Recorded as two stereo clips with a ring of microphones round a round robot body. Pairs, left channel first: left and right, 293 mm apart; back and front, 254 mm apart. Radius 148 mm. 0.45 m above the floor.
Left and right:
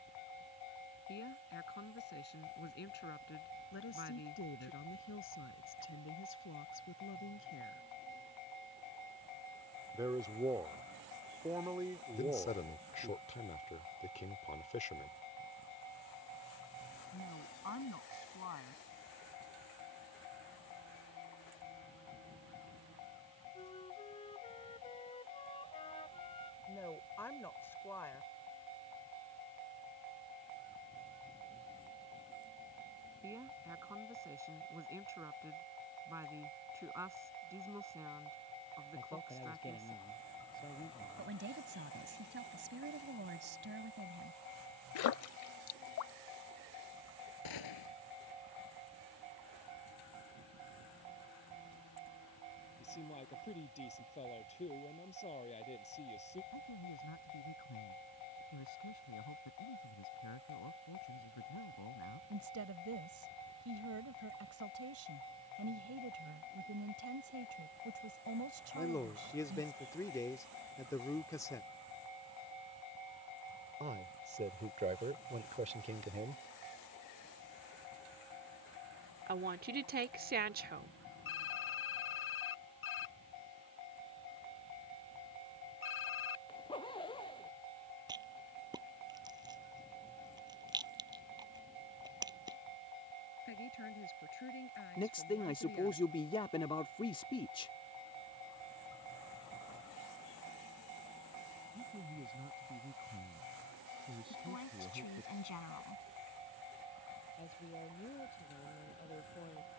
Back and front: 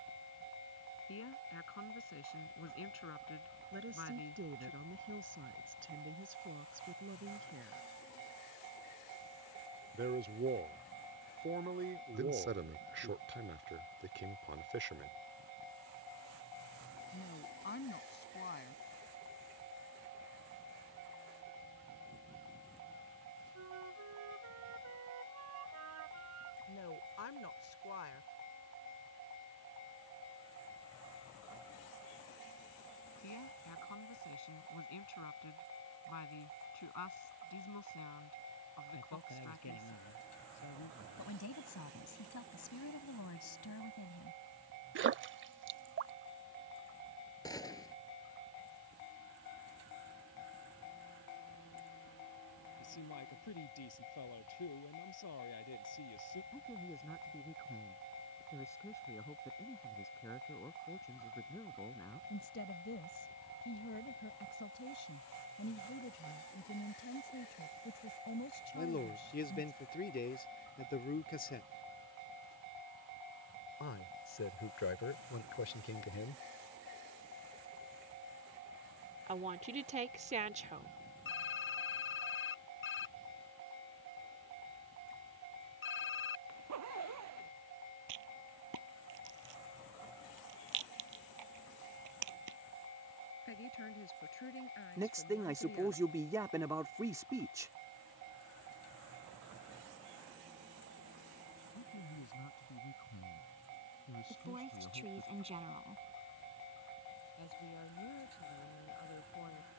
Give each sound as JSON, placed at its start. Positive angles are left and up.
{"t": 1.1, "sound": "a woman speaking", "azimuth_deg": 145}
{"t": 3.7, "sound": "a woman speaking", "azimuth_deg": 40}
{"t": 9.9, "sound": "a man speaking", "azimuth_deg": -20}
{"t": 12.1, "sound": "a man speaking", "azimuth_deg": 30}
{"t": 17.1, "sound": "a woman speaking", "azimuth_deg": 135}
{"t": 23.6, "sound": "a flute", "azimuth_deg": 20}
{"t": 26.7, "sound": "a woman speaking", "azimuth_deg": 170}
{"t": 33.2, "sound": "a woman speaking", "azimuth_deg": -170}
{"t": 39.0, "sound": "a man speaking", "azimuth_deg": 165}
{"t": 41.2, "sound": "a woman speaking", "azimuth_deg": -145}
{"t": 45.0, "sound": "a splash", "azimuth_deg": 45}
{"t": 47.5, "sound": "a gunshot", "azimuth_deg": 105}
{"t": 52.8, "sound": "a man speaking", "azimuth_deg": 160}
{"t": 56.5, "sound": "a man speaking", "azimuth_deg": 100}
{"t": 62.3, "sound": "a woman speaking", "azimuth_deg": -130}
{"t": 68.7, "sound": "a man speaking", "azimuth_deg": 165}
{"t": 73.8, "sound": "a man speaking", "azimuth_deg": -155}
{"t": 79.3, "sound": "a woman speaking", "azimuth_deg": -50}
{"t": 81.2, "sound": "typing on a keyboard", "azimuth_deg": 140}
{"t": 86.5, "sound": "a zipper", "azimuth_deg": 15}
{"t": 88.1, "sound": "a rattle", "azimuth_deg": -15}
{"t": 93.5, "sound": "a woman speaking", "azimuth_deg": 140}
{"t": 95.0, "sound": "a man speaking", "azimuth_deg": 55}
{"t": 101.7, "sound": "a man speaking", "azimuth_deg": -165}
{"t": 104.3, "sound": "a woman speaking", "azimuth_deg": 65}
{"t": 107.4, "sound": "a woman speaking", "azimuth_deg": 160}